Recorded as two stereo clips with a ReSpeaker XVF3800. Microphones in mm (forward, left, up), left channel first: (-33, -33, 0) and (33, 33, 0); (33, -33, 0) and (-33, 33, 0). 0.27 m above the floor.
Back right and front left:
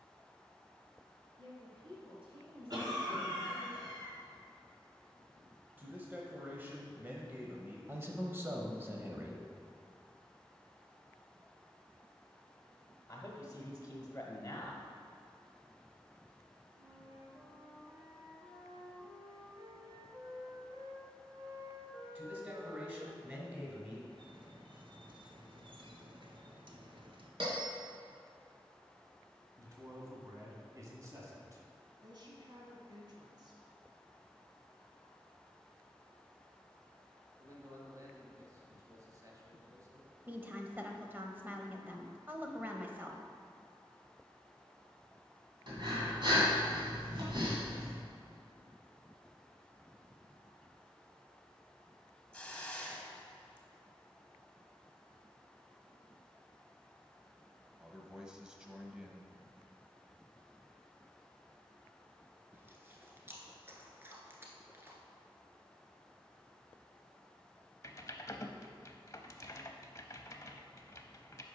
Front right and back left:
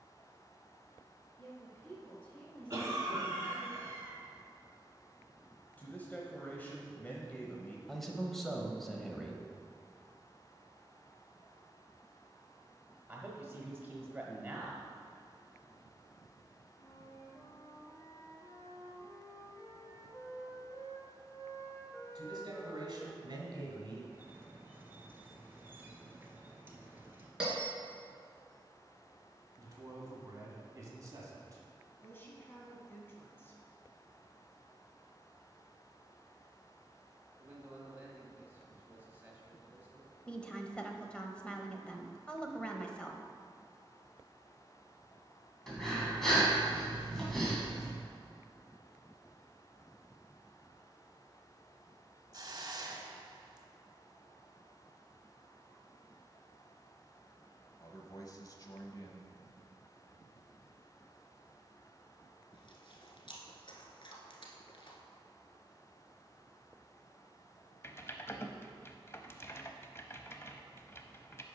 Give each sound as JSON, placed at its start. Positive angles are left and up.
{"t": 1.4, "sound": "a woman speaking", "azimuth_deg": 20, "distance_m": 3.0}
{"t": 2.7, "sound": "a cough", "azimuth_deg": 85, "distance_m": 3.5}
{"t": 5.8, "sound": "a man speaking", "azimuth_deg": 0, "distance_m": 1.0}
{"t": 7.9, "sound": "a man speaking", "azimuth_deg": 35, "distance_m": 1.1}
{"t": 13.1, "sound": "a man speaking", "azimuth_deg": -160, "distance_m": 1.2}
{"t": 16.8, "sound": "a flute", "azimuth_deg": 5, "distance_m": 1.4}
{"t": 22.1, "sound": "a man speaking", "azimuth_deg": 110, "distance_m": 2.5}
{"t": 24.1, "sound": "a squeak", "azimuth_deg": 70, "distance_m": 1.0}
{"t": 27.4, "sound": "a bell", "azimuth_deg": 55, "distance_m": 3.0}
{"t": 29.6, "sound": "a man speaking", "azimuth_deg": 90, "distance_m": 1.9}
{"t": 32.0, "sound": "a woman speaking", "azimuth_deg": 20, "distance_m": 2.0}
{"t": 37.4, "sound": "a man speaking", "azimuth_deg": 75, "distance_m": 1.9}
{"t": 40.3, "sound": "a woman speaking", "azimuth_deg": 10, "distance_m": 0.9}
{"t": 45.7, "sound": "breathing", "azimuth_deg": 40, "distance_m": 2.5}
{"t": 52.3, "sound": "a hiss", "azimuth_deg": 150, "distance_m": 1.0}
{"t": 57.8, "sound": "a man speaking", "azimuth_deg": -35, "distance_m": 1.2}
{"t": 62.5, "sound": "chewing", "azimuth_deg": -20, "distance_m": 1.3}
{"t": 67.8, "sound": "typing on a keyboard", "azimuth_deg": -95, "distance_m": 0.7}